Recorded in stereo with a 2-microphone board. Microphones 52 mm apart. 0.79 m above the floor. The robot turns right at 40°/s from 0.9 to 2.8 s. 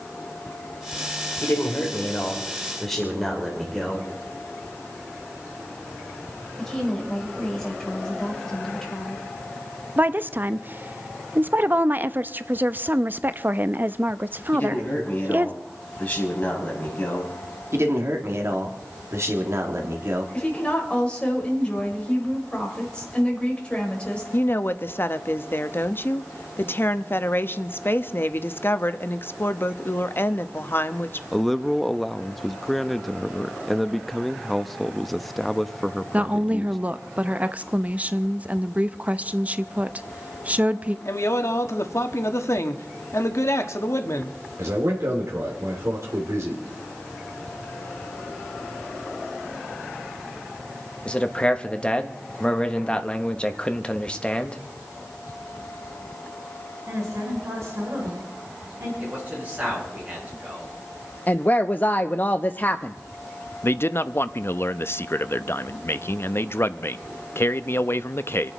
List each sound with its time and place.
1.4 s a man speaking: 120° left, 3.5 m; by 4.1 s 175° left, 3.5 m
6.6 s a woman speaking: 10° left (ahead or behind), 4.5 m
10.0 s a woman speaking: 40° right (ahead or behind), 0.5 m
14.5 s a man speaking: 30° left (ahead or behind), 5.5 m
17.7 s a man speaking: 60° right (ahead or behind), 2 m
20.3 s a woman speaking: 20° left (ahead or behind), 4 m
24.3 s a woman speaking: 45° left (ahead or behind), 0.7 m
31.3 s a man speaking: centre (ahead or behind), 0.6 m
36.1 s a woman speaking: 30° right (ahead or behind), 0.6 m
41.0 s a man speaking: 65° left (ahead or behind), 1.3 m
44.6 s a man speaking: 65° right (ahead or behind), 2.5 m
51.0 s a man speaking: 20° left (ahead or behind), 1.1 m
56.9 s a woman speaking: 75° right (ahead or behind), 5 m
59.0 s a man speaking: 30° right (ahead or behind), 8.5 m
61.3 s a woman speaking: 35° left (ahead or behind), 0.5 m
63.6 s a man speaking: 50° left (ahead or behind), 0.5 m